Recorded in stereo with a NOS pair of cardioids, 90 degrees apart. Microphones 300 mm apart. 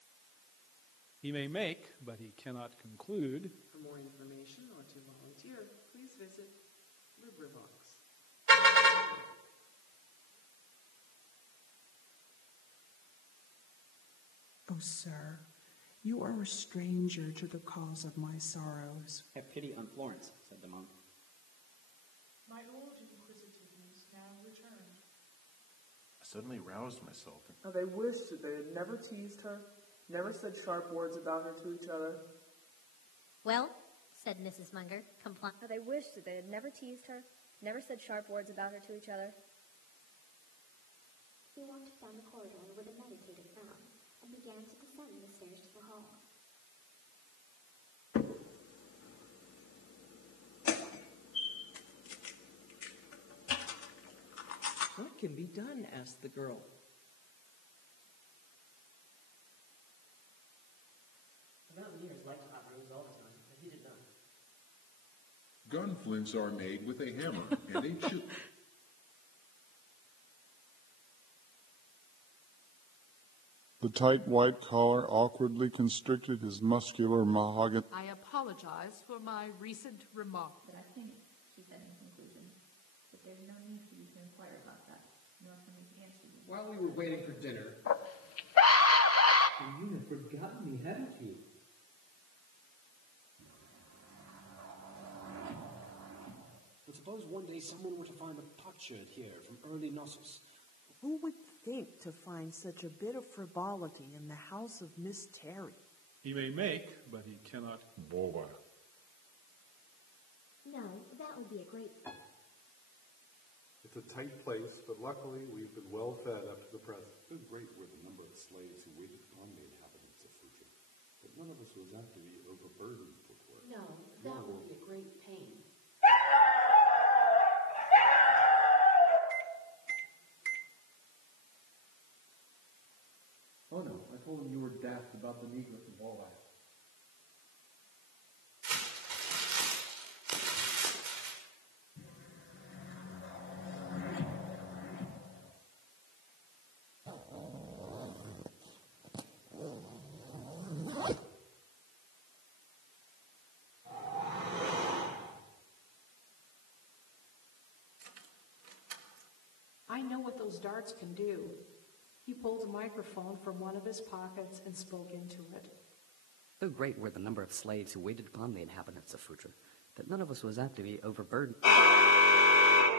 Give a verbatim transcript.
He may make, but he cannot conclude. For more information or to volunteer, please visit LibriVox. O sir, you are a stranger to the cause of my sorrows. Have pity on Florence, said the monk. My old inquisitiveness now returned. I suddenly roused myself. And they wished that they had never teased her, never said sharp words about her to each other. Well, said Missus Munger, compli- They wished that they had never teased her, never said sharp words about her to each other. He walked down the corridor with a meditative frown and began to descend the stairs to the hall. What can be done? Asked the girl. The mountaineers like hot rooms all the time, but he did not. Gunflints are made with a hammer and a chisel. The tight white collar awkwardly constricted his muscular mahogany. I apologize for my recent remark. But I think, he said in conclusion, that there's no need for you to inquire about that, nor for me to answer you. While we were waiting for dinner, you have forgotten me, haven't you? But suppose one day someone were to find a potsherd here from early Knossos. Who would think to find such a bit of frivolity in the house of Miss Terry? He may make, but he cannot boa. No, that would be a great... It's a tight place, but luckily we've been well fed up to the present. Good great were the number of slaves who waited upon the inhabitants of Fuji, but none of us was apt to be overburdened with work. No, that no. would be a great pain. Oh no, I told him you were daft about the negress and all that. I know what those darts can do. He pulled a microphone from one of his pockets and spoke into it. So great were the number of slaves who waited upon the inhabitants of Futra, that none of us was apt to be overburdened.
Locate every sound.
1.2 s a man speaking: straight ahead, 0.9 m
3.7 s a woman speaking: 50° left, 4 m
8.5 s a car horn: 45° right, 5.5 m
14.7 s a woman speaking: 45° left, 1.5 m
19.4 s a man speaking: 25° right, 2 m
22.5 s a woman speaking: 45° right, 7.5 m
26.2 s a man speaking: straight ahead, 2.5 m
27.6 s a woman speaking: 10° right, 4 m
33.5 s a woman speaking: 55° left, 1.0 m
35.6 s a woman speaking: 30° right, 1.1 m
41.6 s a woman speaking: 10° right, 7 m
48.1 s a crack: 50° left, 2 m
55.0 s a woman speaking: 30° left, 2 m
61.7 s a man speaking: 35° right, 10 m
65.7 s a man speaking: 40° left, 3 m
67.2 s a giggle: 5° right, 1.2 m
73.8 s a man speaking: 20° right, 0.5 m
77.9 s a woman speaking: 60° left, 1.3 m
80.6 s a woman speaking: 45° right, 3.5 m
86.5 s a man speaking: 35° left, 4 m
87.9 s a scream: 55° left, 1.7 m
89.6 s a man speaking: 30° right, 4 m
93.4 s a whoosh: 60° right, 3.5 m
96.9 s a man speaking: 20° right, 3 m
101.0 s a woman speaking: 10° left, 1.5 m
106.2 s a man speaking: 50° right, 2 m
108.0 s a man speaking: 55° right, 1.3 m
110.7 s a woman speaking: 45° left, 2.5 m
112.1 s a piano: 10° left, 4 m
113.8 s a man speaking: 10° left, 5 m
117.3 s a man speaking: 25° right, 4 m
123.6 s a woman speaking: 40° right, 6 m
126.0 s a dog barking: 25° left, 4.5 m
129.3 s a microwave: 40° right, 1.1 m
133.7 s a man speaking: 40° right, 3 m
135.9 s a man speaking: 35° right, 2.5 m
138.6 s crumpling: 70° right, 6 m
142.0 s a whoosh: 40° left, 5 m
147.1 s a zipper: 15° right, 1.1 m
153.8 s a whoosh: 35° right, 9.5 m
158.0 s keys jangling: 55° right, 2 m
159.9 s a woman speaking: 65° left, 3.5 m
166.6 s a man speaking: 60° right, 0.9 m
171.6 s a car horn: 65° left, 4 m